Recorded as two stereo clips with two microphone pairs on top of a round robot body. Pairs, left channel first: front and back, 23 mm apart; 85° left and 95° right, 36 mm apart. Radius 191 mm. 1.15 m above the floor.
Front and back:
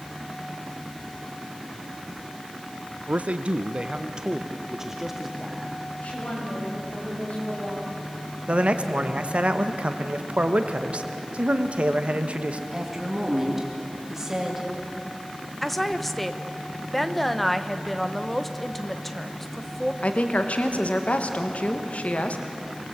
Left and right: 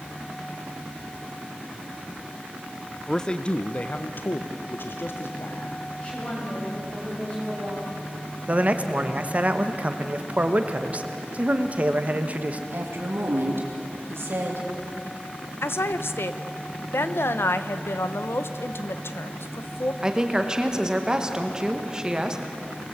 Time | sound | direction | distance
3.1 | a man speaking | 160° left | 0.8 m
6.0 | a woman speaking | 25° left | 7 m
8.5 | a man speaking | 150° right | 1.3 m
12.7 | a woman speaking | 105° right | 3 m
15.6 | a woman speaking | 85° left | 1.0 m
20.0 | a woman speaking | 25° right | 1.5 m